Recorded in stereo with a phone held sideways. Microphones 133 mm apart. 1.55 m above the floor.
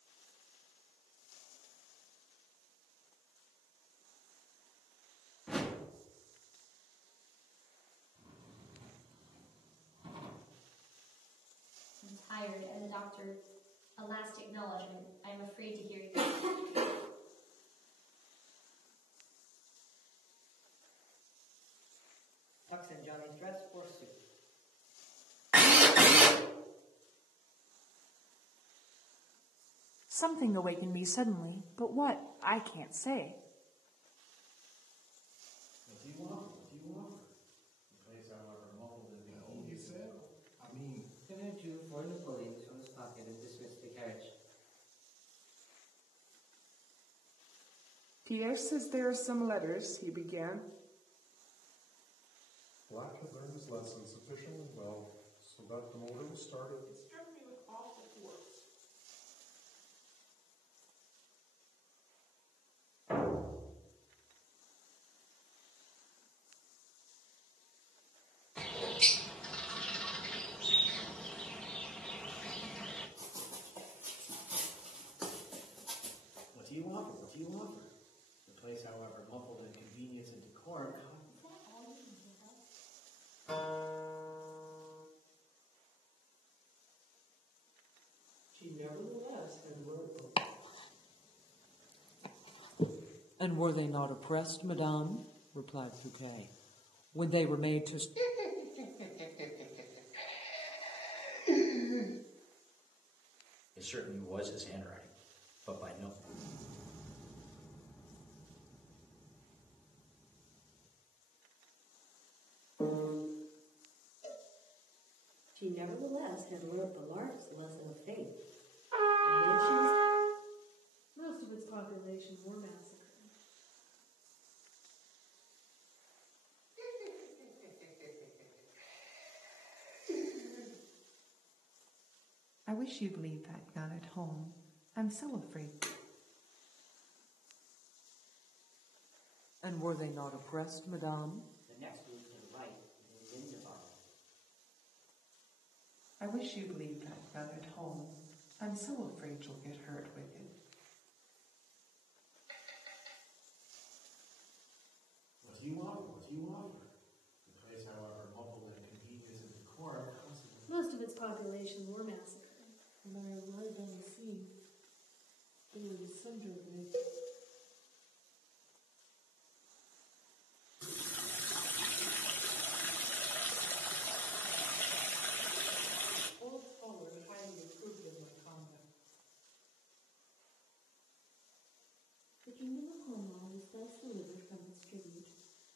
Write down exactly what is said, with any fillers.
I'm tired, and the doctor, a last acknowledgement. I am afraid to hear you. Tucks in Johnny's dress or suit. Something awakened me suddenly, but what? I can't say. What do you want? What do you want? The place however muffled in the only cell. I mean, Governor drew four Napoleons from his pocket and dismissed the carriage. Pierre says there are some letters, he began. Black had learned his lesson sufficiently well, so that the motor was started. It struck me with awful force. What do you offer? What do you offer? The place, however, muffled in convenience and decorum. She nevertheless had word. And were they not oppressed, madame? Replied Fouquet, when they were made to... It certainly was his handwriting, but by no... She nevertheless had learnt the lark's lesson of faith. And then she was... Most of its population were massacred. I wish you'd leave that gun at home. I'm so afraid. And were they not oppressed, madame? The next move to the right is in Navarre. I wish you'd leave that gun at home. I'm so afraid you'll get hurt with it. What do you offer? What do you offer? The place, however, muffled in convenience and decorum. Most of its population were massacred. When I arrived on the scene, they were the center of it. The kingdom of Conrad is thus delivered from its tribute.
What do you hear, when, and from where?
5.5 s a whoosh: centre (ahead or behind), 1.1 m
8.2 s a drawer: 40° right (ahead or behind), 3.5 m
12.0 s a woman speaking: 30° left (ahead or behind), 5 m
16.1 s a cough: 50° right (ahead or behind), 1.0 m
22.7 s a man speaking: 75° left (ahead or behind), 1.9 m
25.5 s a drill: 15° right (ahead or behind), 1.9 m
30.1 s a woman speaking: 20° left (ahead or behind), 0.5 m
35.9 s a man speaking: 20° right (ahead or behind), 3 m
39.2 s a man speaking: 5° right (ahead or behind), 5 m
41.3 s a man speaking: centre (ahead or behind), 4.5 m
48.3 s a woman speaking: 25° right (ahead or behind), 0.7 m
52.9 s a man speaking: 40° left (ahead or behind), 3 m
56.9 s a woman speaking: 5° right (ahead or behind), 5.5 m
63.1 s a thud: 15° right (ahead or behind), 4 m
68.6 s a bird: 5° left (ahead or behind), 0.9 m
73.2 s running footsteps: 25° right (ahead or behind), 3.5 m; by 76.4 s 5° left (ahead or behind), 3.5 m
76.5 s a man speaking: 50° left (ahead or behind), 2 m
81.3 s a woman speaking: 35° left (ahead or behind), 5.5 m
83.5 s a guitar: 5° left (ahead or behind), 5 m
88.5 s a woman speaking: 70° right (ahead or behind), 2.5 m
90.4 s chopping: 40° left (ahead or behind), 0.5 m
93.4 s a woman speaking: 45° left (ahead or behind), 0.5 m
98.2 s laughter: 45° left (ahead or behind), 1.4 m
103.8 s a man speaking: centre (ahead or behind), 2.5 m
106.2 s an explosion: 15° left (ahead or behind), 1.3 m
112.8 s a piano: 20° left (ahead or behind), 1.0 m
114.2 s a cowbell: 55° left (ahead or behind), 1.1 m
115.6 s a woman speaking: 80° right, 1.4 m
118.9 s a trumpet: 40° right (ahead or behind), 0.7 m
121.2 s a woman speaking: 70° left (ahead or behind), 1.3 m
126.8 s laughter: 20° right (ahead or behind), 5 m
132.7 s a woman speaking: centre (ahead or behind), 0.8 m
135.8 s breaking glass: 5° left (ahead or behind), 2.5 m
139.6 s a woman speaking: 25° left (ahead or behind), 0.7 m
141.7 s a man speaking: 65° right (ahead or behind), 1.5 m
146.2 s a woman speaking: centre (ahead or behind), 3 m
152.5 s tapping: 40° right (ahead or behind), 3.5 m
155.4 s a man speaking: 40° left (ahead or behind), 5 m
160.7 s a woman speaking: 60° left (ahead or behind), 1.0 m
163.0 s a woman speaking: 30° right (ahead or behind), 1.7 m
166.9 s a cowbell: 50° right (ahead or behind), 1.2 m
170.8 s a running tap: 15° left (ahead or behind), 0.7 m
176.4 s a woman speaking: 75° left (ahead or behind), 3 m
182.5 s a woman speaking: 45° left (ahead or behind), 1.2 m